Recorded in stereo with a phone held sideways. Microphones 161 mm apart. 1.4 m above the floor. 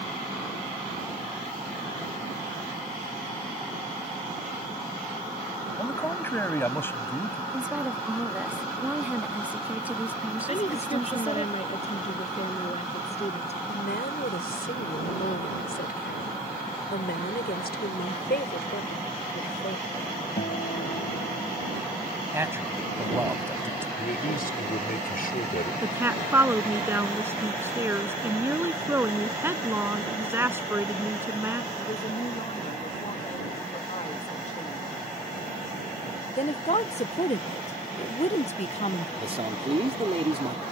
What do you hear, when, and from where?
5.8 s a man speaking: 15° left (ahead or behind)
7.5 s a woman speaking: 10° right (ahead or behind)
10.5 s a woman speaking: 40° left (ahead or behind)
13.7 s a woman speaking: 80° left
20.4 s a guitar: 85° left
22.3 s a man speaking: 15° right (ahead or behind)
24.0 s a man speaking: 65° left (ahead or behind)
25.8 s a woman speaking: 15° right (ahead or behind)
31.8 s a woman speaking: 45° left (ahead or behind)
36.4 s a woman speaking: 45° left (ahead or behind)
39.2 s a man speaking: 40° right (ahead or behind)